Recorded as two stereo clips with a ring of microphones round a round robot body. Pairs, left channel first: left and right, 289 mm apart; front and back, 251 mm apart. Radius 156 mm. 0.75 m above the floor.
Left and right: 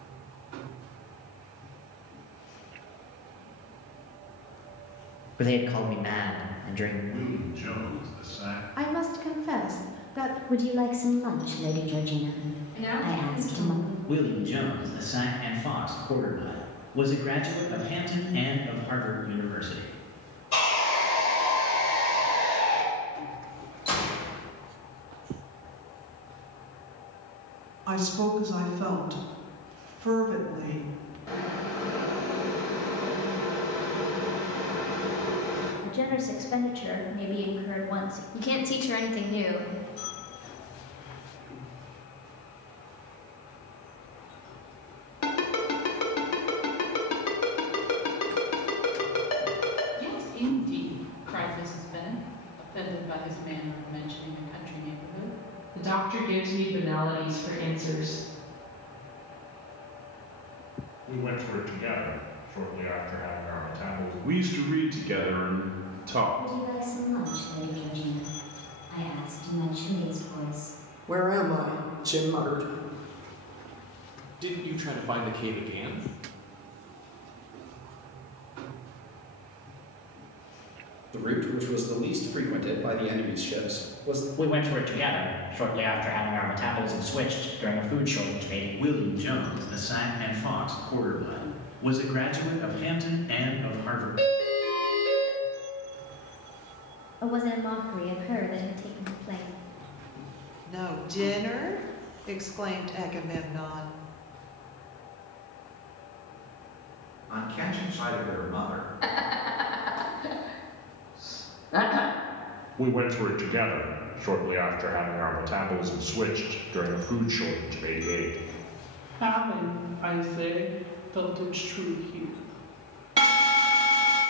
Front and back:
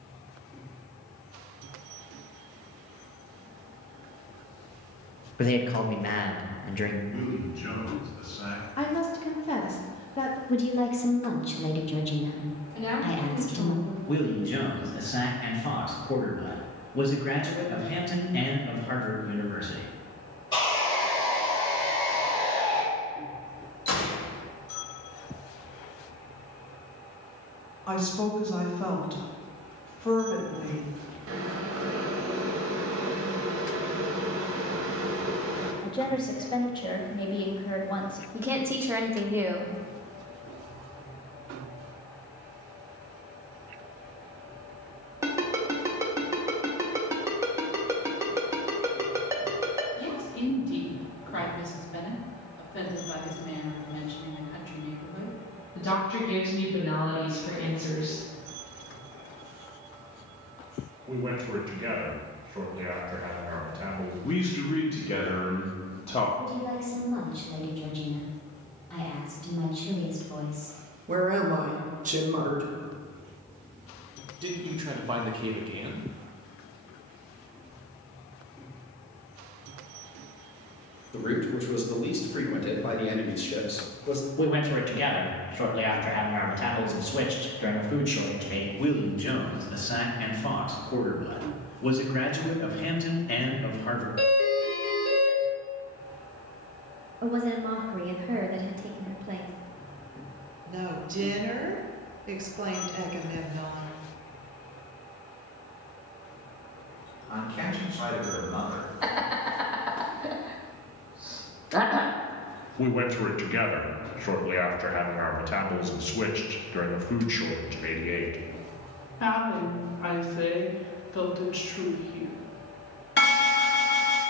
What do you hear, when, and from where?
5.4 s a man speaking: 40° left, 0.6 m
7.1 s a man speaking: 5° right, 1.8 m
8.8 s a woman speaking: straight ahead, 0.7 m
10.5 s a woman speaking: 15° left, 0.6 m
12.7 s a woman speaking: 65° left, 1.6 m
14.1 s a man speaking: 30° left, 1.0 m
20.5 s sawing: 70° left, 1.6 m
23.9 s a gunshot: 20° left, 1.0 m
27.9 s a woman speaking: 85° right, 0.8 m
31.3 s boiling: 165° left, 0.7 m
35.8 s a woman speaking: 70° left, 1.0 m
38.3 s a woman speaking: 105° left, 0.8 m
45.2 s a ringtone: 105° left, 0.9 m
50.0 s a woman speaking: 35° left, 1.7 m
55.8 s a woman speaking: 10° right, 1.5 m
61.1 s a man speaking: 115° left, 1.5 m
64.2 s a man speaking: 50° right, 0.6 m
66.4 s a woman speaking: 75° left, 1.4 m
71.1 s a woman speaking: 155° right, 0.7 m
74.4 s a man speaking: 140° right, 0.7 m
81.1 s a man speaking: 40° right, 0.9 m
84.4 s a man speaking: 40° left, 1.4 m
88.8 s a man speaking: 55° left, 1.3 m
94.2 s a doorbell: 45° left, 1.8 m
97.2 s a woman speaking: 140° left, 0.5 m
100.7 s a woman speaking: 175° right, 0.6 m
107.3 s a man speaking: 45° left, 1.8 m
109.0 s laughter: 95° left, 0.8 m
112.8 s a man speaking: 20° right, 0.7 m
119.2 s a woman speaking: 20° right, 1.0 m
123.2 s an alarm: 20° right, 1.9 m